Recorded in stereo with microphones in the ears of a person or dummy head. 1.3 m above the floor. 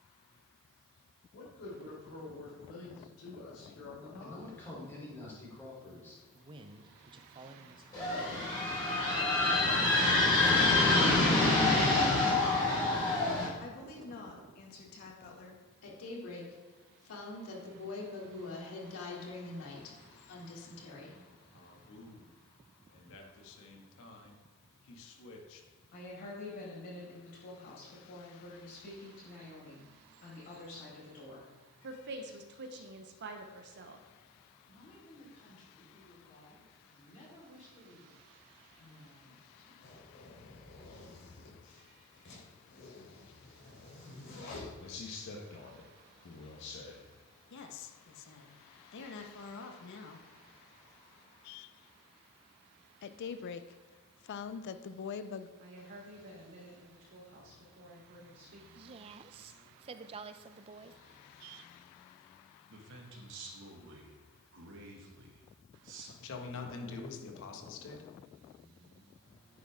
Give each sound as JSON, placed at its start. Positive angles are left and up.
{"t": 1.3, "sound": "a man speaking", "side_deg": 65, "distance_m": 5.5}
{"t": 4.2, "sound": "a man speaking", "side_deg": 15, "distance_m": 4.0}
{"t": 6.3, "sound": "a man speaking", "side_deg": -25, "distance_m": 0.7}
{"t": 7.9, "sound": "a scream", "side_deg": 20, "distance_m": 4.5}
{"t": 13.6, "sound": "a woman speaking", "side_deg": 50, "distance_m": 2.0}
{"t": 15.8, "sound": "a woman speaking", "side_deg": 80, "distance_m": 3.0}
{"t": 21.5, "sound": "a man speaking", "side_deg": 75, "distance_m": 2.0}
{"t": 25.9, "sound": "a woman speaking", "side_deg": 50, "distance_m": 5.5}
{"t": 31.8, "sound": "a woman speaking", "side_deg": -60, "distance_m": 1.1}
{"t": 34.6, "sound": "a woman speaking", "side_deg": 35, "distance_m": 4.0}
{"t": 39.8, "sound": "a zipper", "side_deg": 65, "distance_m": 4.0}
{"t": 44.8, "sound": "a man speaking", "side_deg": 65, "distance_m": 1.4}
{"t": 47.5, "sound": "a woman speaking", "side_deg": 70, "distance_m": 1.4}
{"t": 53.0, "sound": "a woman speaking", "side_deg": 60, "distance_m": 0.7}
{"t": 55.6, "sound": "a woman speaking", "side_deg": -70, "distance_m": 3.5}
{"t": 58.8, "sound": "a woman speaking", "side_deg": -30, "distance_m": 0.6}
{"t": 62.7, "sound": "a man speaking", "side_deg": -65, "distance_m": 2.0}
{"t": 66.2, "sound": "a man speaking", "side_deg": 70, "distance_m": 1.8}